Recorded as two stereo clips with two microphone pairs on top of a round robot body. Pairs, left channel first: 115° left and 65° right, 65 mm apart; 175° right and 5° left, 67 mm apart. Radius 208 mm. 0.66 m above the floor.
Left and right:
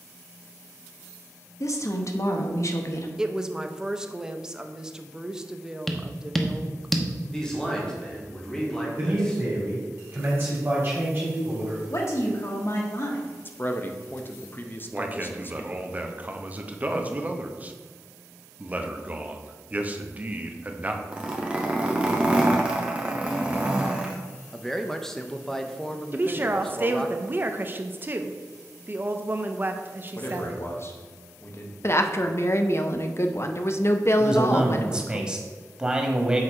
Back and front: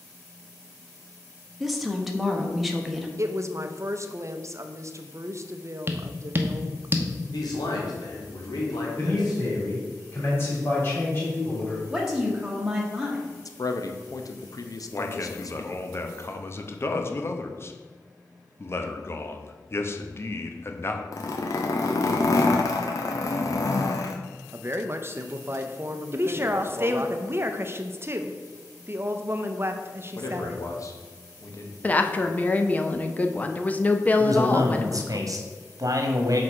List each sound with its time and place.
1.6 s a woman speaking: 90° left, 1.2 m
3.2 s a woman speaking: 10° left, 0.8 m
5.9 s tapping: 20° left, 1.1 m
7.3 s a man speaking: 160° right, 2 m
9.0 s a man speaking: 115° right, 3 m
11.9 s a woman speaking: 90° left, 1.4 m
13.4 s a man speaking: 175° left, 0.8 m
14.9 s a man speaking: 120° right, 0.9 m
21.1 s a zipper: 135° right, 0.6 m
24.5 s a man speaking: 30° left, 0.7 m
26.1 s a woman speaking: 25° right, 0.8 m
30.1 s a man speaking: 160° left, 1.4 m
31.8 s a woman speaking: 125° left, 0.8 m
34.2 s a man speaking: 10° left, 1.4 m